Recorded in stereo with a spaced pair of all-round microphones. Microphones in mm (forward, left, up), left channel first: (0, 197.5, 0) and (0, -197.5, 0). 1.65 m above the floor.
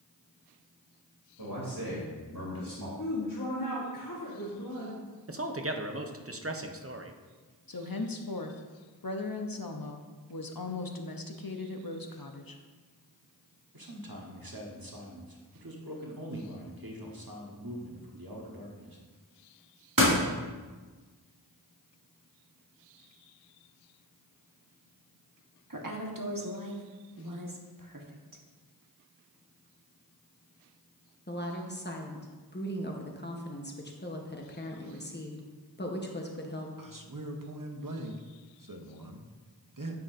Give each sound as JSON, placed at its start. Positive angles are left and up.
{"t": 1.4, "sound": "a man speaking", "side_deg": -80, "distance_m": 3.0}
{"t": 3.0, "sound": "a woman speaking", "side_deg": 55, "distance_m": 1.4}
{"t": 5.3, "sound": "a man speaking", "side_deg": -35, "distance_m": 0.7}
{"t": 7.7, "sound": "a woman speaking", "side_deg": 60, "distance_m": 0.7}
{"t": 13.7, "sound": "a man speaking", "side_deg": -60, "distance_m": 1.2}
{"t": 20.0, "sound": "a door slam", "side_deg": -55, "distance_m": 2.0}
{"t": 25.7, "sound": "a woman speaking", "side_deg": -55, "distance_m": 1.2}
{"t": 31.3, "sound": "a woman speaking", "side_deg": 25, "distance_m": 0.9}
{"t": 36.8, "sound": "a man speaking", "side_deg": -55, "distance_m": 0.9}